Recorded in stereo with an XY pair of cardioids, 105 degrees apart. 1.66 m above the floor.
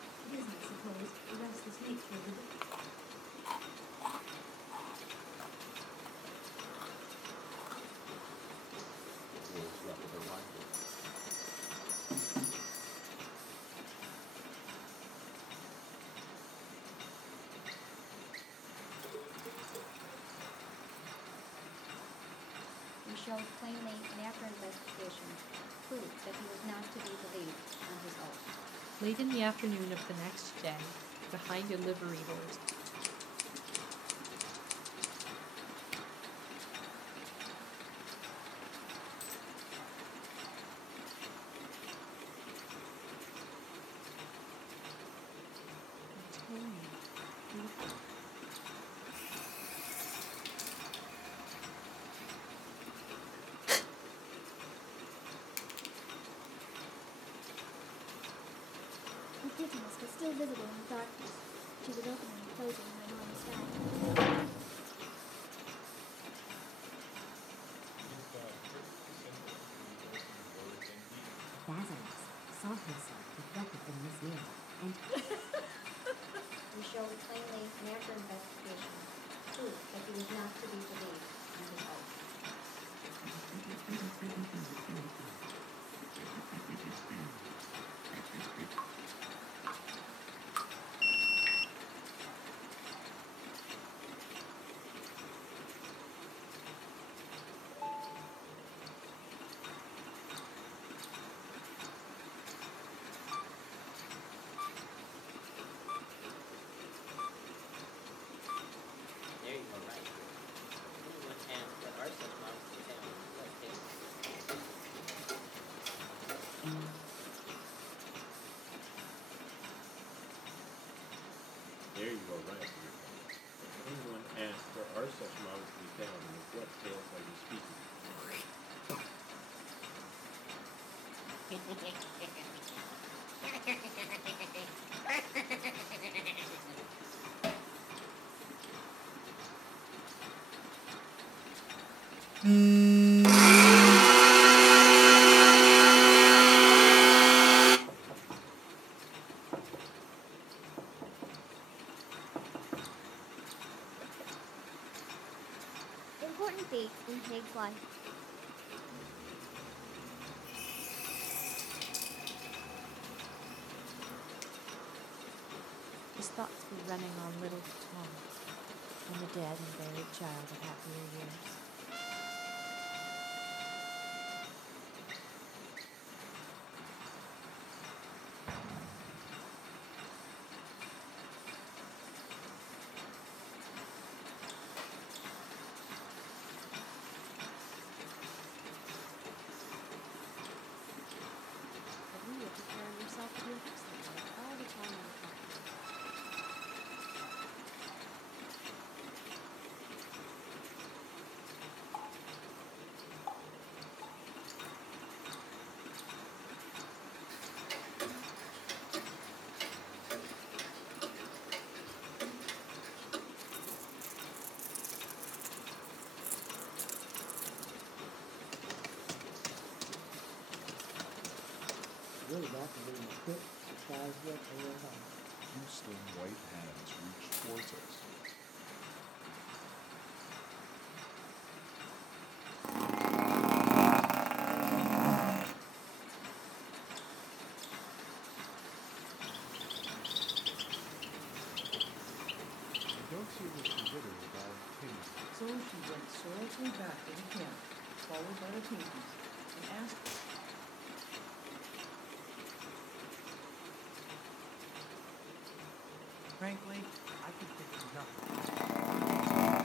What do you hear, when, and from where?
0.2 s a woman speaking: 60° left, 3 m
2.5 s chewing: 25° left, 0.7 m
9.3 s a man speaking: straight ahead, 1.4 m
10.7 s a bell: 60° left, 3.5 m
12.1 s tapping: 30° right, 2.0 m
19.0 s a splash: 15° right, 1.6 m
23.1 s a woman speaking: 5° left, 1.7 m
29.0 s a woman speaking: 65° right, 0.8 m
32.7 s scissors: 70° left, 0.9 m
35.9 s a camera shutter: 20° left, 0.7 m
39.2 s a dropped coin: 60° left, 3 m
46.1 s a woman speaking: 40° right, 1.0 m
47.8 s a drawer: 60° right, 2.5 m
49.1 s a running tap: 60° left, 2.5 m
53.7 s a gasp: 5° left, 0.7 m
55.6 s crushing: 70° left, 1.0 m
59.4 s a woman speaking: straight ahead, 1.2 m
63.1 s a sliding door: 50° left, 1.4 m
68.0 s a man speaking: 70° left, 3.5 m
71.5 s a woman speaking: 10° right, 1.3 m
75.1 s a giggle: 25° left, 1.1 m
76.7 s a woman speaking: 70° left, 3 m
83.2 s a cough: 40° right, 0.8 m
88.8 s dripping: 25° right, 1.4 m
91.0 s an alarm: 25° left, 0.7 m
97.7 s a ringtone: 5° right, 2 m
103.3 s a camera shutter: 30° left, 0.7 m
109.4 s a man speaking: 50° left, 2.5 m
113.8 s ticking: 20° right, 1.9 m
116.6 s a piano: 35° left, 0.6 m
122.0 s a man speaking: 15° right, 1.4 m
128.0 s throat clearing: 45° left, 1.5 m
131.5 s laughter: 45° left, 1.8 m
137.4 s hammering: 45° left, 1.8 m
141.3 s a phone buzzing: 40° right, 3 m
143.2 s a blender: 45° right, 1.2 m
147.9 s knocking: 35° right, 2.5 m
156.2 s a woman speaking: 70° right, 0.6 m
158.9 s a running tap: 70° left, 3.5 m
164.4 s a finger snap: 50° left, 1.3 m
166.2 s a woman speaking: 55° right, 0.7 m
171.9 s a trumpet: 20° right, 0.6 m
178.5 s an explosion: 40° right, 0.6 m
184.8 s a clap: 70° left, 3.5 m
192.1 s a woman speaking: 10° right, 0.9 m
195.8 s a violin: 40° right, 1.3 m
201.9 s a running tap: 65° left, 3.5 m
207.3 s ticking: 55° right, 1.2 m
213.4 s crumpling: 35° right, 2 m
218.5 s typing on a keyboard: 20° right, 1.8 m
222.2 s a man speaking: 50° right, 1.0 m
225.5 s a man speaking: 5° right, 1.1 m
227.3 s dishes clattering: 70° left, 2.5 m
232.6 s a zipper: 40° right, 1.1 m
239.3 s a bird: 40° left, 0.7 m
243.0 s a man speaking: 20° right, 0.6 m
245.3 s a woman speaking: 40° right, 1.9 m
250.1 s a gunshot: 20° left, 0.7 m
256.4 s a man speaking: 30° right, 1.5 m
258.2 s a zipper: 65° left, 1.1 m